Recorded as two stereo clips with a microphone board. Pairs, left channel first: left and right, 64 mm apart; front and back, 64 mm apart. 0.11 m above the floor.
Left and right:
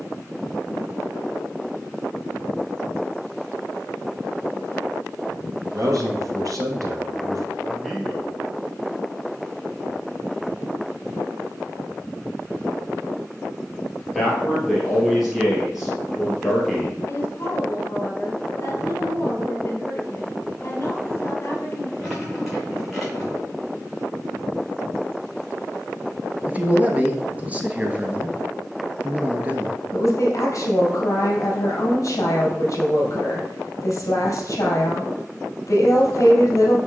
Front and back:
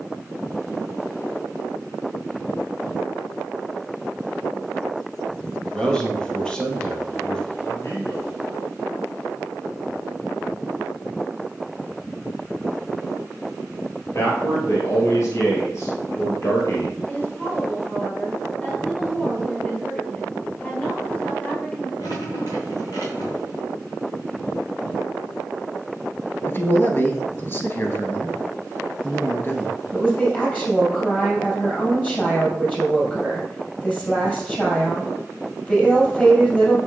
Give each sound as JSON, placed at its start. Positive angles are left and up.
{"t": 5.7, "sound": "a man speaking", "azimuth_deg": -75, "distance_m": 2.0}
{"t": 7.7, "sound": "a man speaking", "azimuth_deg": 5, "distance_m": 2.5}
{"t": 14.1, "sound": "a man speaking", "azimuth_deg": 0, "distance_m": 2.0}
{"t": 17.1, "sound": "a woman speaking", "azimuth_deg": 60, "distance_m": 2.0}
{"t": 22.0, "sound": "dripping", "azimuth_deg": 0, "distance_m": 3.0}
{"t": 26.5, "sound": "a man speaking", "azimuth_deg": -30, "distance_m": 1.5}
{"t": 29.9, "sound": "a woman speaking", "azimuth_deg": 65, "distance_m": 3.0}